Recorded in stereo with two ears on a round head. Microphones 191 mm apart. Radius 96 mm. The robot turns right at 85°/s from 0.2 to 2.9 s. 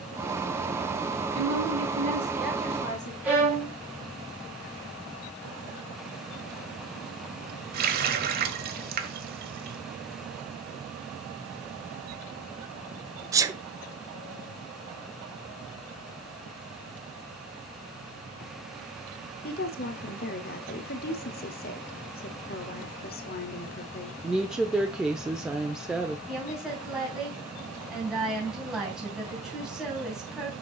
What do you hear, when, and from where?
1.4 s a woman speaking: 95° right, 3 m; by 3.1 s 35° left, 3 m
3.2 s a violin: 10° right (ahead or behind), 3.5 m
7.7 s a running tap: 45° right (ahead or behind), 1.2 m
13.3 s a sneeze: 15° right (ahead or behind), 0.9 m
19.4 s a woman speaking: 45° left (ahead or behind), 1.0 m
24.2 s a woman speaking: 5° right (ahead or behind), 0.8 m
26.3 s a woman speaking: 5° right (ahead or behind), 3.5 m